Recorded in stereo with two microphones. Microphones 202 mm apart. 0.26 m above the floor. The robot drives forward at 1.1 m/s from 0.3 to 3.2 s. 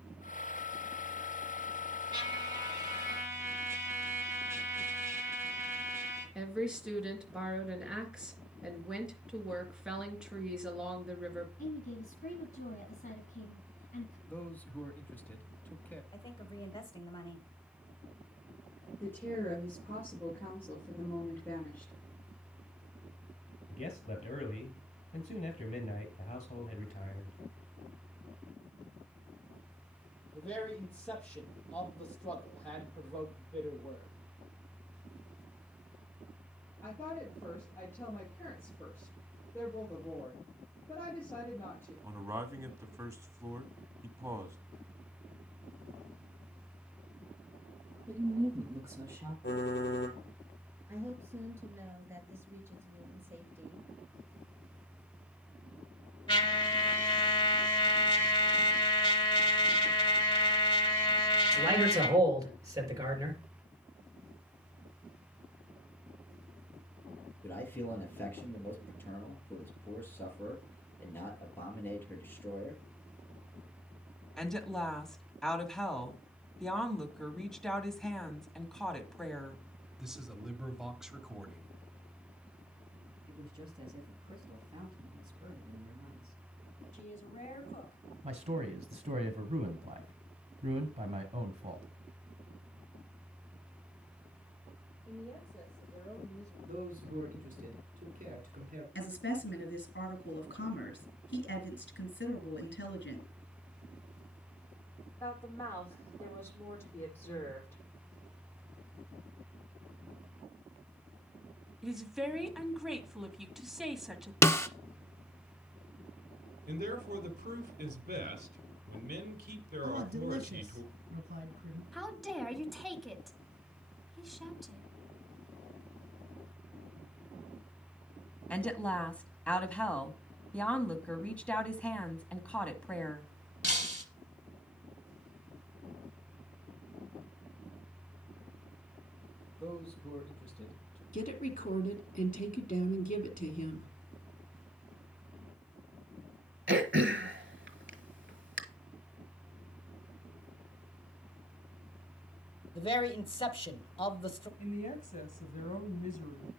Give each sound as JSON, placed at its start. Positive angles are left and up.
{"t": 2.1, "sound": "a trumpet", "side_deg": -20, "distance_m": 2.5}
{"t": 6.3, "sound": "a woman speaking", "side_deg": -5, "distance_m": 3.5}
{"t": 11.6, "sound": "a woman speaking", "side_deg": 50, "distance_m": 1.4}
{"t": 14.3, "sound": "a man speaking", "side_deg": 10, "distance_m": 1.2}
{"t": 16.1, "sound": "a woman speaking", "side_deg": 25, "distance_m": 1.1}
{"t": 19.0, "sound": "a woman speaking", "side_deg": 10, "distance_m": 5.5}
{"t": 23.7, "sound": "a man speaking", "side_deg": 40, "distance_m": 1.8}
{"t": 30.3, "sound": "a man speaking", "side_deg": 5, "distance_m": 8.0}
{"t": 36.8, "sound": "a woman speaking", "side_deg": 10, "distance_m": 5.5}
{"t": 42.0, "sound": "a man speaking", "side_deg": -15, "distance_m": 1.3}
{"t": 48.1, "sound": "a woman speaking", "side_deg": -15, "distance_m": 7.0}
{"t": 49.4, "sound": "typing on a keyboard", "side_deg": 65, "distance_m": 3.5}
{"t": 50.9, "sound": "a woman speaking", "side_deg": -15, "distance_m": 3.5}
{"t": 56.3, "sound": "a trumpet", "side_deg": 25, "distance_m": 1.4}
{"t": 61.5, "sound": "a man speaking", "side_deg": -20, "distance_m": 4.5}
{"t": 67.4, "sound": "a man speaking", "side_deg": 10, "distance_m": 5.5}
{"t": 74.4, "sound": "a woman speaking", "side_deg": 0, "distance_m": 1.9}
{"t": 80.0, "sound": "a man speaking", "side_deg": -5, "distance_m": 1.6}
{"t": 83.3, "sound": "a man speaking", "side_deg": -25, "distance_m": 4.5}
{"t": 86.9, "sound": "a woman speaking", "side_deg": 40, "distance_m": 1.7}
{"t": 88.2, "sound": "a man speaking", "side_deg": -35, "distance_m": 1.4}
{"t": 95.1, "sound": "a woman speaking", "side_deg": 5, "distance_m": 7.5}
{"t": 96.7, "sound": "a man speaking", "side_deg": -45, "distance_m": 2.5}
{"t": 99.0, "sound": "a woman speaking", "side_deg": 70, "distance_m": 3.0}
{"t": 105.2, "sound": "a woman speaking", "side_deg": 10, "distance_m": 9.0}
{"t": 111.8, "sound": "a woman speaking", "side_deg": 0, "distance_m": 1.7}
{"t": 114.4, "sound": "a snare drum", "side_deg": 15, "distance_m": 0.5}
{"t": 116.7, "sound": "a man speaking", "side_deg": -55, "distance_m": 2.0}
{"t": 119.8, "sound": "a man speaking", "side_deg": -50, "distance_m": 1.6}
{"t": 121.9, "sound": "a woman speaking", "side_deg": 0, "distance_m": 1.8}
{"t": 128.5, "sound": "a woman speaking", "side_deg": 5, "distance_m": 1.4}
{"t": 133.6, "sound": "breaking glass", "side_deg": 60, "distance_m": 1.6}
{"t": 139.6, "sound": "a man speaking", "side_deg": 5, "distance_m": 8.0}
{"t": 141.1, "sound": "a woman speaking", "side_deg": 40, "distance_m": 2.5}
{"t": 146.7, "sound": "throat clearing", "side_deg": -75, "distance_m": 1.3}
{"t": 152.8, "sound": "a man speaking", "side_deg": 25, "distance_m": 1.1}
{"t": 154.6, "sound": "a woman speaking", "side_deg": 40, "distance_m": 1.7}